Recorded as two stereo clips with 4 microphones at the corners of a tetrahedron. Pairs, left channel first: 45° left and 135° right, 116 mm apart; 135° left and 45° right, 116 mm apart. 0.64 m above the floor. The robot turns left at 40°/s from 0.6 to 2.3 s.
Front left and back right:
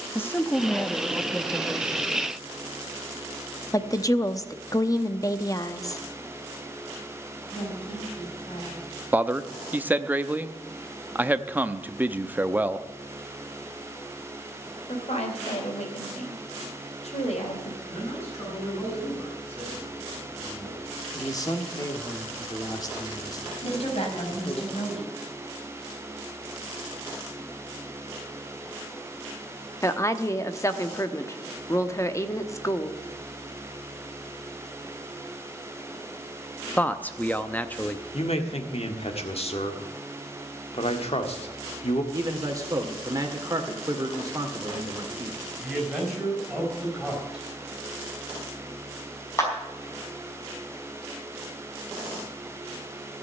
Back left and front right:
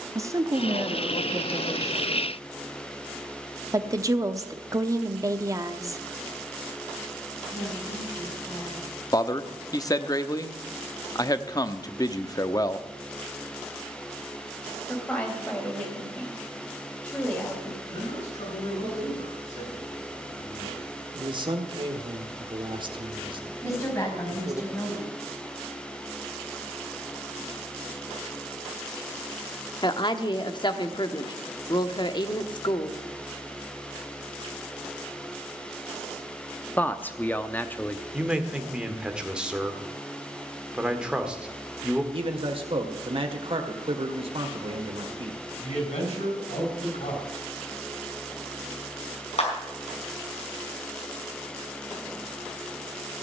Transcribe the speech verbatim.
a simple narrative of your day. Like the jewels that gleam in baby eyes. Father, he said gravely, I have come to bid you farewell. Her cries died away with me. Truly, Ellen. The sun failed him for the last two minutes. Mister Bradley and Mister Miller. Her idea of self-improvement ruled her even at school. Thoughts we all naturally. You may think me impetuous, sir, but I trust you will. Even as I spoke, the magic carpet quivered responsibly under my feet. The adventure of the carpet.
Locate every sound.
0.1 s a woman speaking: 10° right, 0.9 m; by 2.2 s 75° right, 0.9 m
3.7 s a woman speaking: straight ahead, 0.8 m
7.5 s a woman speaking: 85° left, 5 m
9.1 s a man speaking: 160° left, 0.6 m
14.9 s a woman speaking: 60° left, 4 m
17.9 s a man speaking: 115° left, 7.5 m
21.1 s a man speaking: 5° right, 1.5 m
23.6 s a woman speaking: 70° left, 5 m
29.8 s a woman speaking: 105° left, 0.9 m
36.8 s a man speaking: 95° left, 0.6 m
38.1 s a man speaking: 35° left, 1.6 m
42.1 s a man speaking: 75° right, 2 m
45.6 s a man speaking: 135° left, 6 m
49.4 s a clap: 115° left, 4.5 m